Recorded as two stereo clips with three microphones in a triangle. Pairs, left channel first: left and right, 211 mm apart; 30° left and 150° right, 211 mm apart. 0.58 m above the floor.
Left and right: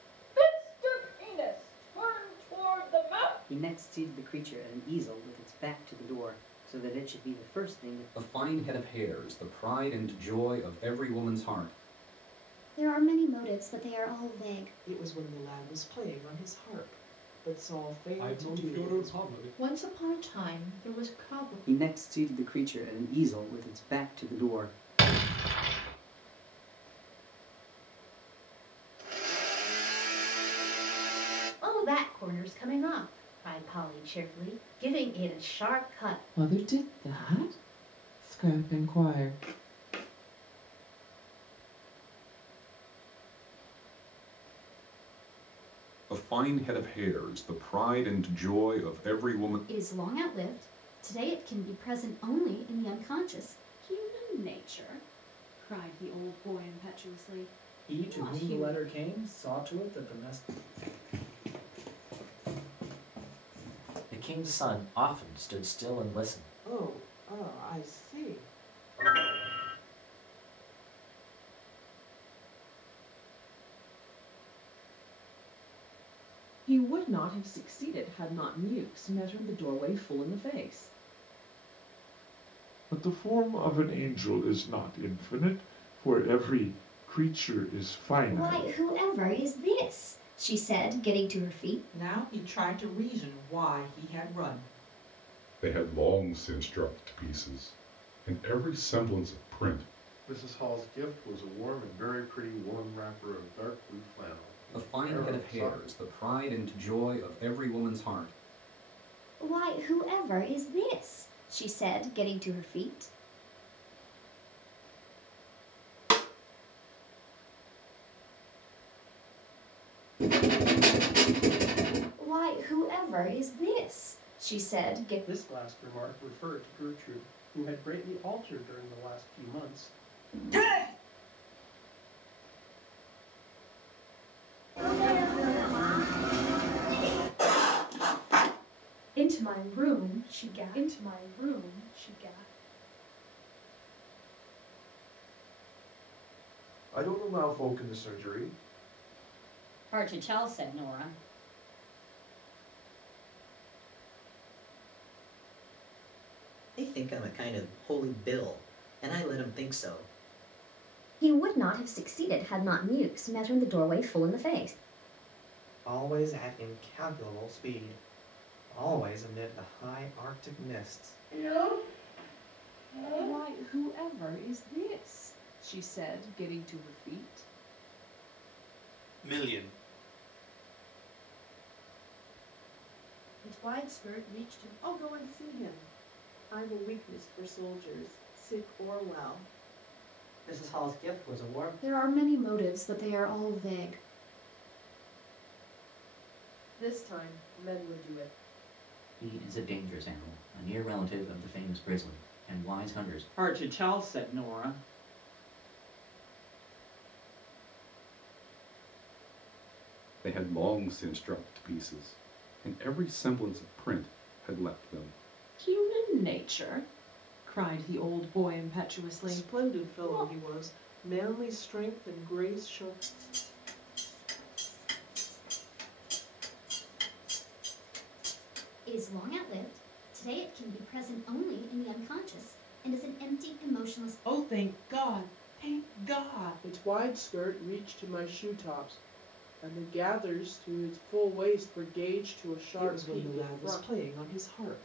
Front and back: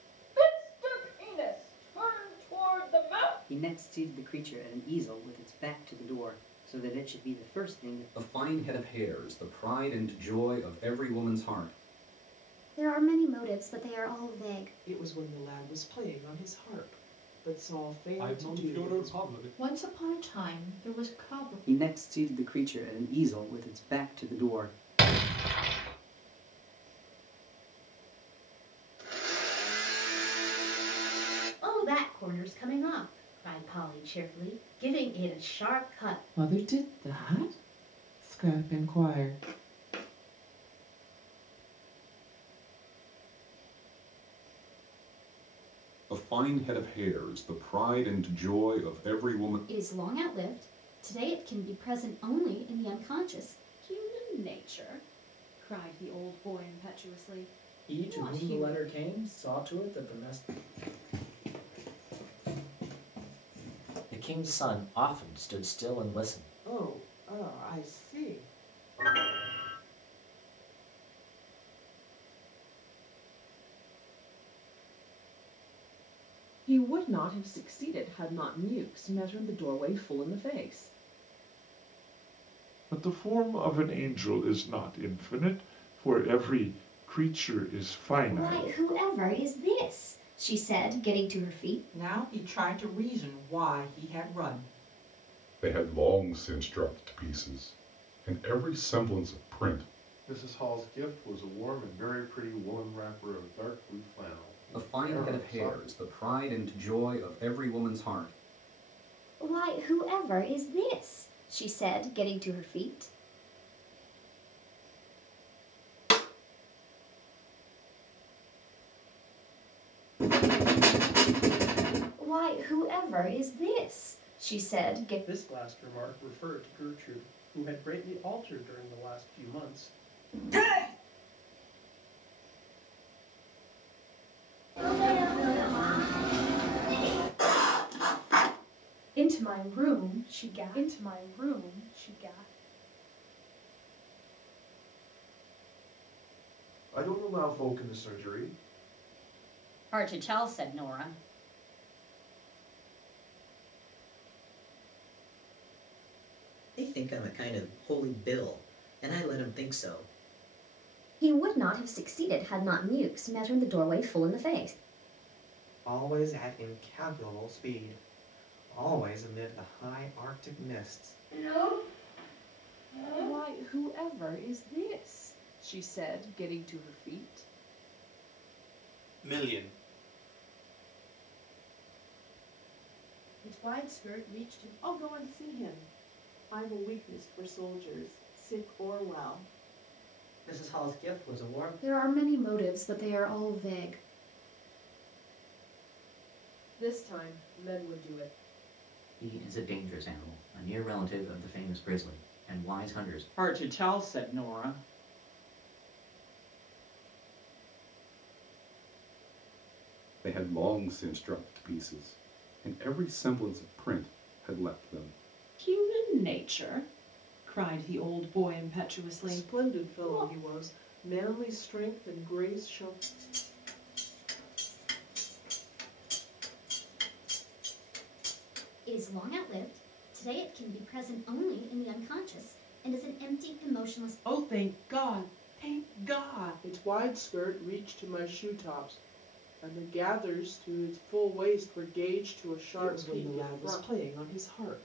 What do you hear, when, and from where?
0.4 s a shout: 165° left, 1.1 m; by 3.4 s 45° left, 1.8 m
3.5 s a man speaking: 15° left, 0.7 m
8.2 s a man speaking: 35° left, 1.9 m
12.8 s a woman speaking: 95° left, 0.6 m
14.9 s a woman speaking: 20° left, 1.2 m
18.2 s a man speaking: 105° right, 0.9 m
19.6 s a woman speaking: 85° left, 1.5 m
21.7 s a man speaking: 120° right, 0.6 m
25.0 s an explosion: 105° right, 0.7 m
29.0 s a blender: 140° right, 0.5 m
31.6 s a woman speaking: 5° left, 1.9 m
36.4 s a woman speaking: 145° left, 0.6 m
39.4 s footsteps: 85° left, 0.7 m
46.1 s a man speaking: straight behind, 0.7 m
49.7 s a woman speaking: 155° left, 1.0 m
53.8 s a woman speaking: 50° left, 1.1 m
57.9 s a man speaking: 40° left, 1.8 m
60.5 s running footsteps: 95° right, 0.5 m; by 64.0 s 10° left, 1.8 m
64.1 s a man speaking: 15° right, 1.0 m
66.7 s a woman speaking: 20° left, 1.1 m
69.0 s a piano: straight ahead, 2 m
76.7 s a woman speaking: 55° left, 0.8 m
82.9 s a man speaking: 125° left, 0.6 m
88.3 s a woman speaking: 50° left, 2 m
91.9 s a woman speaking: 135° left, 1.3 m
95.6 s a man speaking: 115° left, 1.1 m
100.3 s a man speaking: 60° left, 1.8 m
104.7 s a man speaking: 105° right, 1.0 m
109.4 s a woman speaking: 65° left, 0.7 m
116.1 s a snare drum: 10° right, 1.1 m
120.2 s breathing: 75° right, 0.6 m
122.2 s a woman speaking: 45° right, 1.1 m
125.3 s a woman speaking: 30° left, 1.6 m
130.3 s a shout: 110° right, 1.0 m
134.8 s a sneeze: 140° right, 0.8 m
137.4 s writing: 35° left, 0.7 m
139.2 s a woman speaking: 115° right, 1.1 m
140.7 s a woman speaking: 75° right, 0.8 m
146.9 s a man speaking: 35° left, 2 m
149.9 s a woman speaking: 60° right, 0.8 m
156.8 s a man speaking: 5° left, 1.1 m
161.2 s a woman speaking: 155° left, 0.7 m
165.8 s a man speaking: 45° left, 1.6 m
171.3 s a child speaking: 45° left, 1.7 m
173.2 s a woman speaking: 55° left, 0.9 m
179.2 s a man speaking: 145° left, 1.1 m
183.4 s a woman speaking: 50° left, 2.5 m
184.8 s a woman speaking: 70° left, 1.2 m
190.5 s a man speaking: 10° left, 1.8 m
191.8 s a woman speaking: 50° left, 0.9 m
196.8 s a woman speaking: 15° right, 1.3 m
199.2 s a man speaking: 40° left, 1.6 m
203.4 s a woman speaking: 25° right, 0.8 m
210.2 s a man speaking: 160° left, 0.6 m
215.6 s a woman speaking: 145° right, 0.8 m
219.2 s a woman speaking: straight ahead, 0.9 m
223.0 s scissors: 45° left, 1.8 m
228.9 s a woman speaking: 35° left, 1.2 m
234.2 s a woman speaking: 110° left, 1.2 m
236.6 s a woman speaking: 55° left, 1.3 m
242.8 s a woman speaking: 20° left, 1.2 m